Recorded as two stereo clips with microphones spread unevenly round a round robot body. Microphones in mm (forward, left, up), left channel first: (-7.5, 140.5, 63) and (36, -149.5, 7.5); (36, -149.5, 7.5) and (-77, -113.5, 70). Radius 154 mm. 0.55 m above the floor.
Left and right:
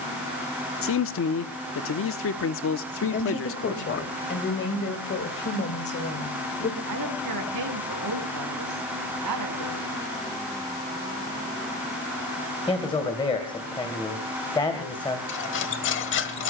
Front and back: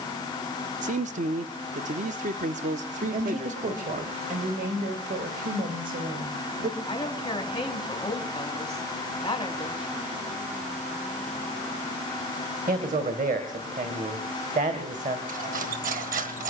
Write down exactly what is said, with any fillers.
It seems to me that to these three principles, three Enter pleasures correspond. And remain there for a few moments alone. I don't care a hang for old ones. That I do. Camp is over there, said Kangaroo. That is a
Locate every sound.
0.8 s a man speaking: 130° left, 0.8 m
3.0 s a woman speaking: 155° left, 3.5 m
6.9 s a woman speaking: 65° right, 5 m
12.7 s a man speaking: 175° left, 3 m
15.3 s cutlery clinking: 150° left, 1.6 m